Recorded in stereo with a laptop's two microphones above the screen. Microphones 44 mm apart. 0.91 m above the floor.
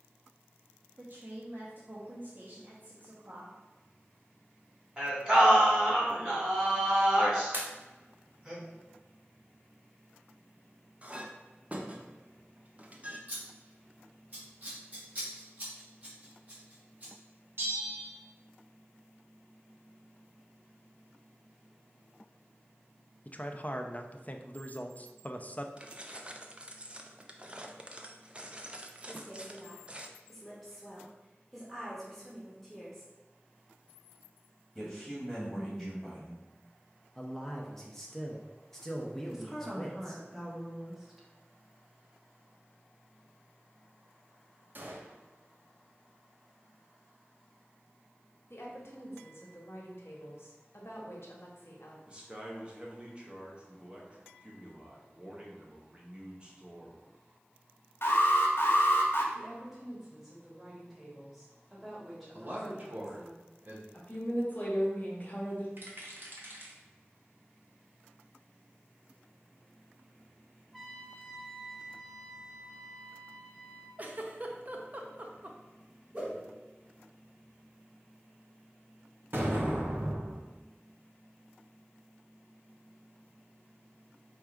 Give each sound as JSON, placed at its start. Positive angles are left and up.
{"t": 1.0, "sound": "a woman speaking", "side_deg": -45, "distance_m": 0.9}
{"t": 5.0, "sound": "singing", "side_deg": -20, "distance_m": 2.0}
{"t": 7.5, "sound": "a pop", "side_deg": -55, "distance_m": 1.2}
{"t": 11.0, "sound": "a clink", "side_deg": -35, "distance_m": 0.7}
{"t": 13.3, "sound": "scissors", "side_deg": -35, "distance_m": 2.0}
{"t": 17.6, "sound": "a bell", "side_deg": -60, "distance_m": 1.4}
{"t": 23.2, "sound": "a man speaking", "side_deg": 30, "distance_m": 0.5}
{"t": 25.8, "sound": "keys jangling", "side_deg": -30, "distance_m": 0.5}
{"t": 29.1, "sound": "a woman speaking", "side_deg": -5, "distance_m": 1.5}
{"t": 34.8, "sound": "a man speaking", "side_deg": -10, "distance_m": 2.0}
{"t": 37.1, "sound": "a man speaking", "side_deg": 10, "distance_m": 0.6}
{"t": 39.3, "sound": "a woman speaking", "side_deg": -5, "distance_m": 0.9}
{"t": 44.8, "sound": "a gunshot", "side_deg": -45, "distance_m": 0.7}
{"t": 48.5, "sound": "a woman speaking", "side_deg": 65, "distance_m": 1.2}
{"t": 52.1, "sound": "a man speaking", "side_deg": -25, "distance_m": 0.9}
{"t": 58.0, "sound": "an alarm", "side_deg": 55, "distance_m": 1.0}
{"t": 59.3, "sound": "a woman speaking", "side_deg": -5, "distance_m": 1.7}
{"t": 62.3, "sound": "a man speaking", "side_deg": -45, "distance_m": 1.3}
{"t": 63.9, "sound": "a woman speaking", "side_deg": 40, "distance_m": 1.1}
{"t": 65.8, "sound": "a rattle", "side_deg": -55, "distance_m": 1.1}
{"t": 70.7, "sound": "a trumpet", "side_deg": -20, "distance_m": 1.7}
{"t": 74.0, "sound": "a giggle", "side_deg": -40, "distance_m": 0.6}
{"t": 76.1, "sound": "a whoosh", "side_deg": -25, "distance_m": 1.1}
{"t": 79.3, "sound": "an explosion", "side_deg": -50, "distance_m": 1.0}